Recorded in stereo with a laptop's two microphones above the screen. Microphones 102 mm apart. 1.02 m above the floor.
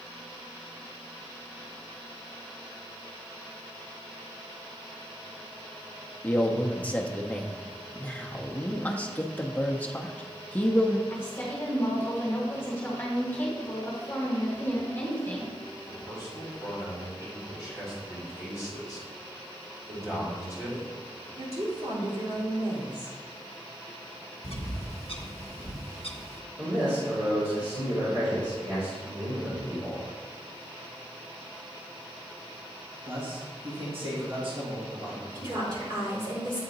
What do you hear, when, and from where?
6.2 s a man speaking: 15° left (ahead or behind), 0.6 m
11.1 s a woman speaking: 25° left (ahead or behind), 1.2 m
15.9 s a man speaking: 30° right (ahead or behind), 2.5 m
21.4 s a woman speaking: 75° right (ahead or behind), 3 m
24.4 s a bird: 70° left (ahead or behind), 0.8 m
26.6 s a man speaking: 45° right (ahead or behind), 2.5 m
33.1 s a man speaking: 55° right (ahead or behind), 1.8 m
35.4 s a woman speaking: 45° right (ahead or behind), 3 m